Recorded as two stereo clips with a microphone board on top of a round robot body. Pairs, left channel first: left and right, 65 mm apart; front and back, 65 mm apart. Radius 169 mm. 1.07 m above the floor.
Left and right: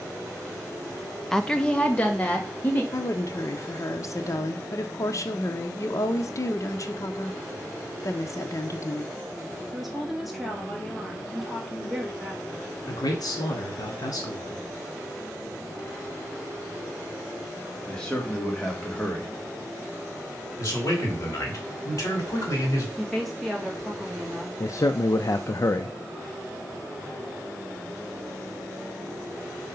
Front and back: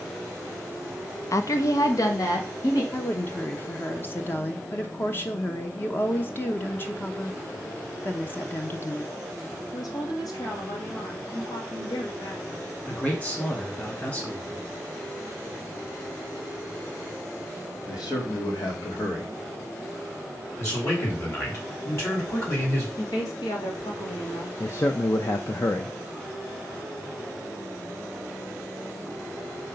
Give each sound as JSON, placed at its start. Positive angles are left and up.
{"t": 1.3, "sound": "a woman speaking", "azimuth_deg": 5, "distance_m": 0.8}
{"t": 2.9, "sound": "a woman speaking", "azimuth_deg": 55, "distance_m": 0.9}
{"t": 9.7, "sound": "a woman speaking", "azimuth_deg": -5, "distance_m": 2.5}
{"t": 12.9, "sound": "a man speaking", "azimuth_deg": 65, "distance_m": 2.0}
{"t": 17.9, "sound": "a man speaking", "azimuth_deg": 15, "distance_m": 2.0}
{"t": 20.6, "sound": "a man speaking", "azimuth_deg": 45, "distance_m": 4.0}
{"t": 23.0, "sound": "a woman speaking", "azimuth_deg": 0, "distance_m": 2.0}
{"t": 24.6, "sound": "a man speaking", "azimuth_deg": 45, "distance_m": 0.5}